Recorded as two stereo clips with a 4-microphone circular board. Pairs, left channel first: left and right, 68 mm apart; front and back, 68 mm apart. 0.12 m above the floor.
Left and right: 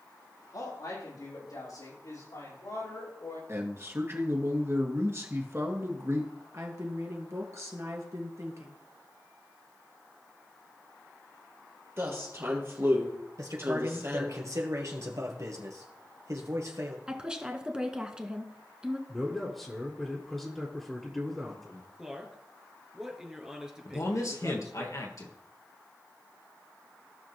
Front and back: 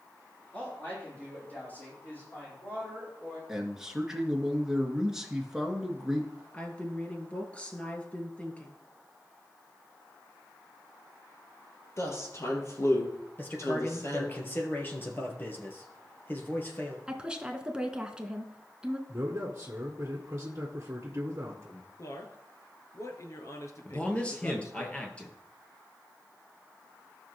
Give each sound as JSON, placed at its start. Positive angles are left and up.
{"t": 0.5, "sound": "a woman speaking", "azimuth_deg": 70, "distance_m": 5.0}
{"t": 3.5, "sound": "a man speaking", "azimuth_deg": -105, "distance_m": 1.9}
{"t": 6.5, "sound": "a woman speaking", "azimuth_deg": -65, "distance_m": 2.0}
{"t": 12.0, "sound": "a woman speaking", "azimuth_deg": -40, "distance_m": 3.0}
{"t": 13.4, "sound": "a man speaking", "azimuth_deg": -60, "distance_m": 2.5}
{"t": 17.1, "sound": "a woman speaking", "azimuth_deg": -140, "distance_m": 1.1}
{"t": 19.1, "sound": "a man speaking", "azimuth_deg": 180, "distance_m": 1.5}
{"t": 22.0, "sound": "a man speaking", "azimuth_deg": -10, "distance_m": 1.5}
{"t": 23.9, "sound": "a man speaking", "azimuth_deg": 70, "distance_m": 1.9}